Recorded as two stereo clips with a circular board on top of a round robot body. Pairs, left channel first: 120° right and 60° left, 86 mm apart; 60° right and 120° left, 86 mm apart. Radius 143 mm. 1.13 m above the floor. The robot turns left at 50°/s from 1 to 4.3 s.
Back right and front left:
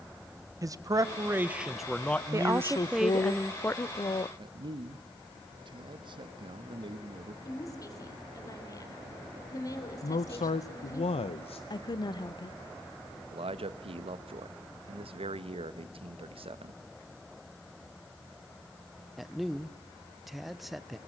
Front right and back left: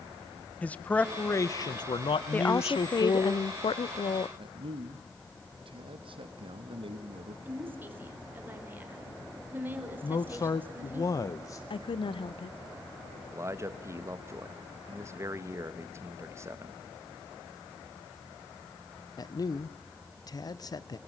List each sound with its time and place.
0.6 s a man speaking: 15° left, 1.4 m; by 3.3 s 105° right, 1.4 m
2.3 s a woman speaking: 10° left, 0.7 m; by 4.3 s 85° right, 0.7 m
4.4 s a man speaking: 95° left, 1.3 m
7.4 s a woman speaking: 170° right, 4 m
10.0 s a man speaking: 115° right, 0.8 m
11.7 s a woman speaking: 80° right, 1.3 m
13.3 s a man speaking: 60° left, 1.7 m
19.2 s a man speaking: 30° right, 1.1 m